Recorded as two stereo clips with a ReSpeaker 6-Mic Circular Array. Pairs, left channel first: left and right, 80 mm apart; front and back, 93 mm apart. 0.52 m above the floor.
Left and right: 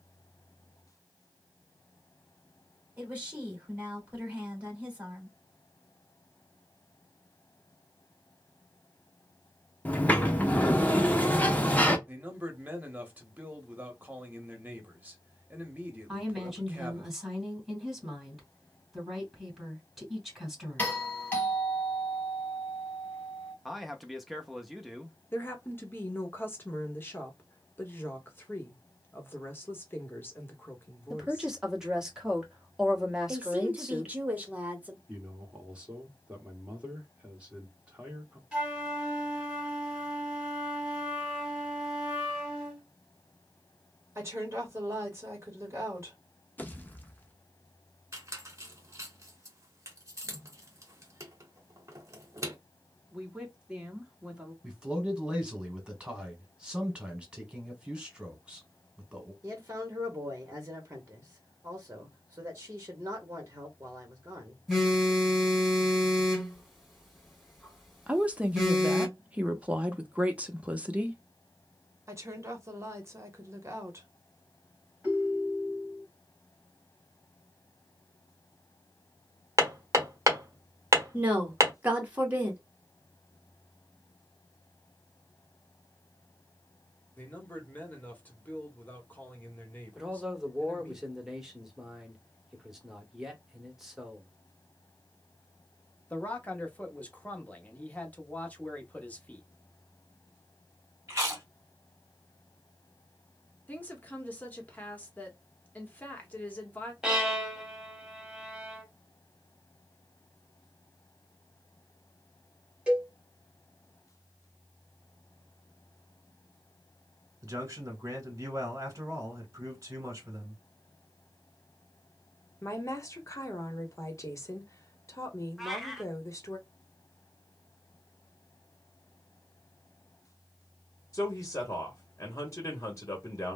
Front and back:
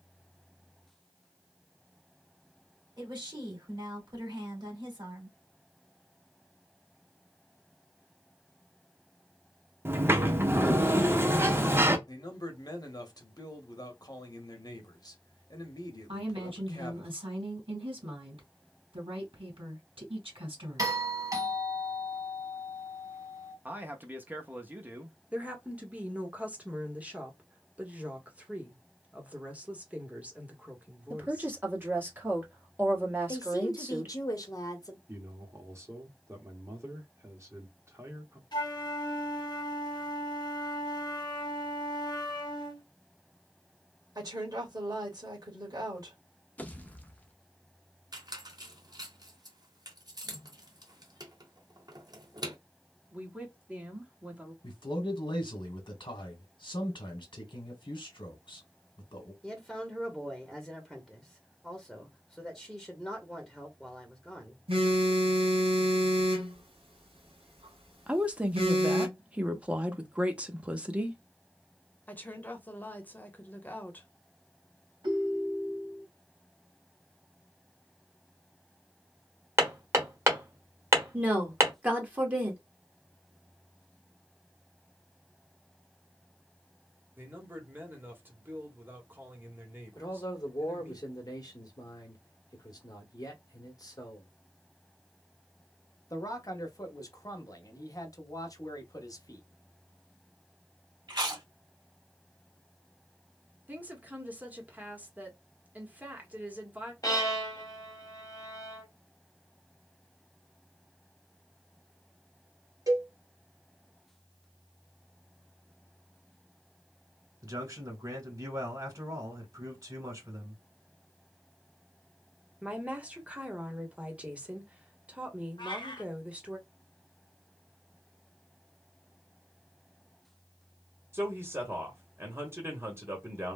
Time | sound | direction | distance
3.0 | a woman speaking | 155° right | 2 m
9.8 | a sliding door | 140° left | 0.6 m
12.1 | a man speaking | 25° right | 1.0 m
16.1 | a woman speaking | straight behind | 2 m
20.8 | a doorbell | 150° left | 1.4 m
23.6 | a man speaking | 175° right | 0.7 m
25.3 | a woman speaking | 120° left | 1.0 m
31.1 | a woman speaking | 160° right | 1.3 m
33.3 | a woman speaking | 25° right | 0.9 m
35.1 | a man speaking | 150° right | 1.5 m
38.5 | a flute | 15° right | 1.5 m
44.1 | a woman speaking | 140° right | 1.6 m
46.6 | a pop | 55° left | 0.6 m
48.1 | a squeak | 140° right | 1.0 m
53.1 | a woman speaking | 145° right | 1.2 m
54.6 | a man speaking | 10° right | 1.4 m
59.4 | a man speaking | 95° right | 1.0 m
64.7 | a phone buzzing | straight behind | 1.4 m
68.1 | a woman speaking | 130° right | 0.7 m
72.1 | a woman speaking | 65° right | 0.9 m
75.0 | a ringtone | 160° right | 1.9 m
79.6 | hammering | 125° right | 1.1 m
81.1 | a woman speaking | 130° right | 1.3 m
87.2 | a man speaking | 135° left | 1.1 m
90.0 | a man speaking | 10° right | 1.1 m
96.1 | a man speaking | 25° left | 0.8 m
101.1 | chewing | 140° right | 1.7 m
103.7 | a woman speaking | 135° left | 1.1 m
107.0 | a violin | 15° right | 1.6 m
112.9 | a cowbell | 160° right | 1.3 m
117.4 | a man speaking | 135° right | 2 m
122.6 | a woman speaking | 110° left | 1.0 m
125.6 | a cat meowing | straight ahead | 0.7 m
131.1 | a man speaking | 130° left | 1.0 m